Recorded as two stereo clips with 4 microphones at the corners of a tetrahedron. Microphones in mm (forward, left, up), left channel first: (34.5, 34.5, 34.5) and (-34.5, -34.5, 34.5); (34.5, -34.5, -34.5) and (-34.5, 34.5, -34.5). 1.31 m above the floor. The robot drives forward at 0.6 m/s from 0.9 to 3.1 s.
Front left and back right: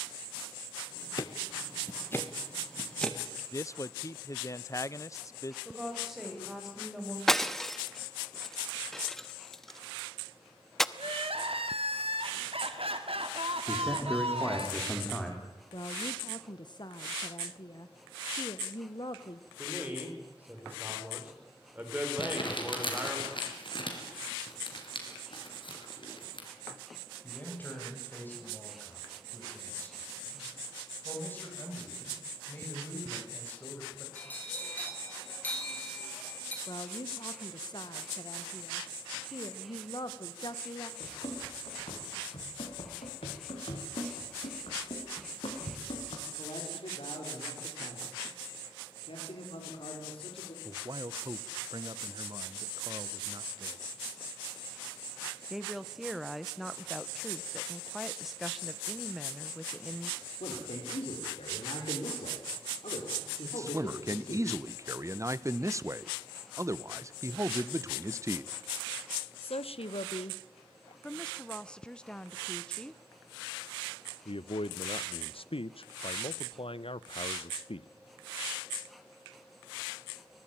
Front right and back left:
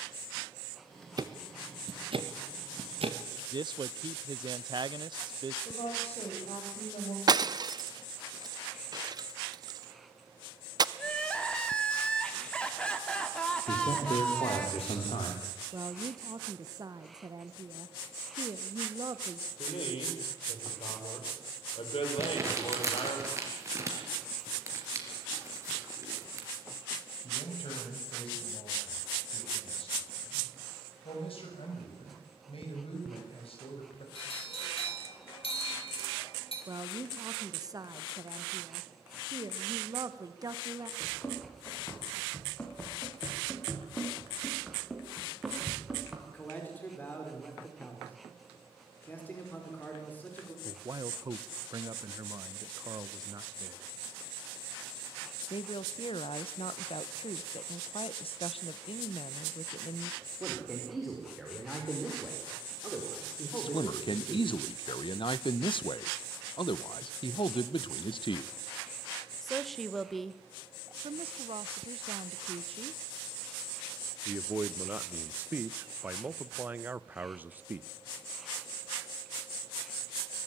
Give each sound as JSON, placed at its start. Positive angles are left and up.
{"t": 1.2, "sound": "ticking", "azimuth_deg": 90, "distance_m": 1.6}
{"t": 3.5, "sound": "a man speaking", "azimuth_deg": 100, "distance_m": 0.5}
{"t": 5.7, "sound": "a woman speaking", "azimuth_deg": -45, "distance_m": 6.0}
{"t": 7.3, "sound": "breaking glass", "azimuth_deg": 130, "distance_m": 0.8}
{"t": 11.0, "sound": "crying", "azimuth_deg": -125, "distance_m": 2.0}
{"t": 13.7, "sound": "a man speaking", "azimuth_deg": -35, "distance_m": 3.0}
{"t": 15.7, "sound": "a woman speaking", "azimuth_deg": 85, "distance_m": 1.0}
{"t": 19.6, "sound": "a man speaking", "azimuth_deg": -60, "distance_m": 5.5}
{"t": 22.2, "sound": "crumpling", "azimuth_deg": 75, "distance_m": 5.0}
{"t": 27.2, "sound": "a man speaking", "azimuth_deg": -25, "distance_m": 7.0}
{"t": 34.1, "sound": "a bell", "azimuth_deg": -25, "distance_m": 5.5}
{"t": 36.7, "sound": "a woman speaking", "azimuth_deg": 85, "distance_m": 1.6}
{"t": 41.0, "sound": "running footsteps", "azimuth_deg": 20, "distance_m": 6.0}
{"t": 46.3, "sound": "a man speaking", "azimuth_deg": 30, "distance_m": 5.0}
{"t": 50.6, "sound": "a man speaking", "azimuth_deg": -175, "distance_m": 0.9}
{"t": 55.5, "sound": "a woman speaking", "azimuth_deg": -45, "distance_m": 1.1}
{"t": 60.2, "sound": "a man speaking", "azimuth_deg": 45, "distance_m": 4.0}
{"t": 63.6, "sound": "a man speaking", "azimuth_deg": -75, "distance_m": 0.7}
{"t": 69.4, "sound": "a woman speaking", "azimuth_deg": 45, "distance_m": 1.2}
{"t": 71.0, "sound": "a woman speaking", "azimuth_deg": 125, "distance_m": 0.6}
{"t": 74.2, "sound": "a man speaking", "azimuth_deg": 65, "distance_m": 0.8}